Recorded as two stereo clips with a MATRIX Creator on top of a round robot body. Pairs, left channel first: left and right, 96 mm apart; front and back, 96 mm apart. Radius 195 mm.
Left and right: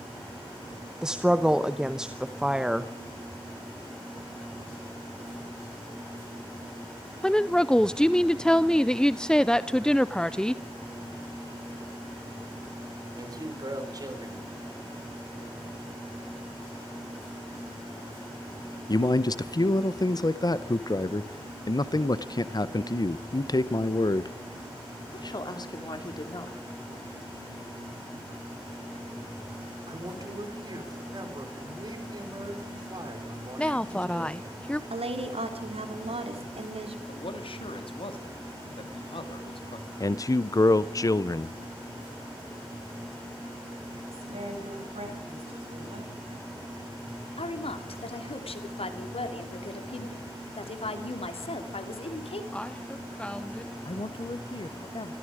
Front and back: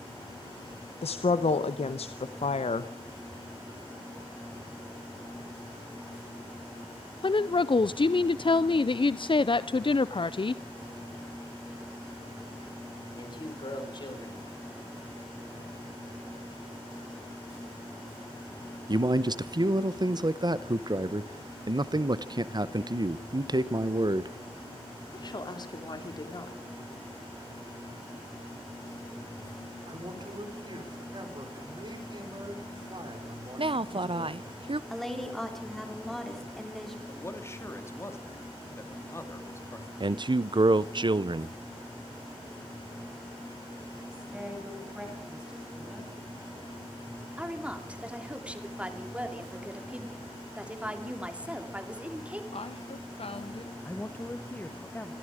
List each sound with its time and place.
1.0 s a woman speaking: 5° right, 0.8 m
7.2 s a woman speaking: 10° left, 0.7 m
13.2 s a man speaking: 40° right, 4.5 m
18.9 s a man speaking: 135° left, 1.0 m
25.1 s a woman speaking: 45° left, 2.5 m
29.9 s a man speaking: 135° right, 4.5 m
33.6 s a woman speaking: 165° left, 0.9 m
34.9 s a woman speaking: 85° right, 3.5 m
37.1 s a man speaking: 65° left, 2.5 m
40.0 s a man speaking: 140° left, 0.6 m
44.1 s a woman speaking: 100° right, 7.5 m
47.4 s a woman speaking: 105° left, 3 m
52.5 s a woman speaking: 10° left, 3 m
53.9 s a man speaking: 70° left, 1.4 m